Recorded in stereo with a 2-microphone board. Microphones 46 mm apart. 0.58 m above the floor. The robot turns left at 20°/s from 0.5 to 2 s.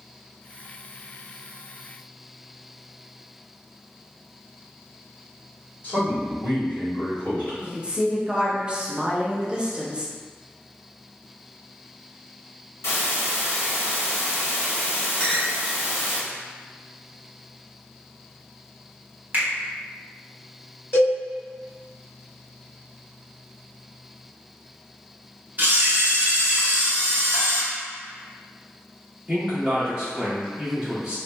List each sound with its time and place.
5.8 s a man speaking: 35° left (ahead or behind), 1.6 m
7.6 s a woman speaking: 25° right (ahead or behind), 0.6 m
12.8 s a hiss: 60° left (ahead or behind), 1.0 m
15.2 s a clink: 30° left (ahead or behind), 0.8 m
19.3 s a finger snap: 35° right (ahead or behind), 1.2 m
20.9 s a cowbell: 35° left (ahead or behind), 1.7 m
25.6 s a camera shutter: 40° right (ahead or behind), 0.9 m
29.3 s a man speaking: 20° right (ahead or behind), 0.9 m